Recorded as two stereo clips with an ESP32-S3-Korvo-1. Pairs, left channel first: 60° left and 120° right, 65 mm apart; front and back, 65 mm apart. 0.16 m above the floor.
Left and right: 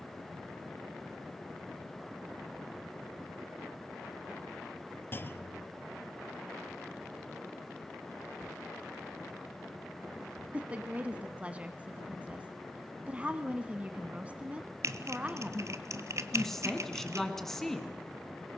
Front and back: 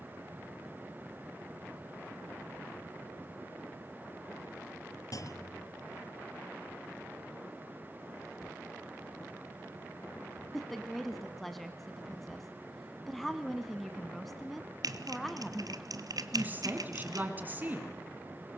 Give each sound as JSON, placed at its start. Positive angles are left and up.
{"t": 5.1, "sound": "a clunk", "azimuth_deg": 10, "distance_m": 0.6}
{"t": 10.5, "sound": "a woman speaking", "azimuth_deg": -80, "distance_m": 1.1}
{"t": 14.8, "sound": "typing on a keyboard", "azimuth_deg": -160, "distance_m": 1.0}
{"t": 16.3, "sound": "a woman speaking", "azimuth_deg": 140, "distance_m": 1.8}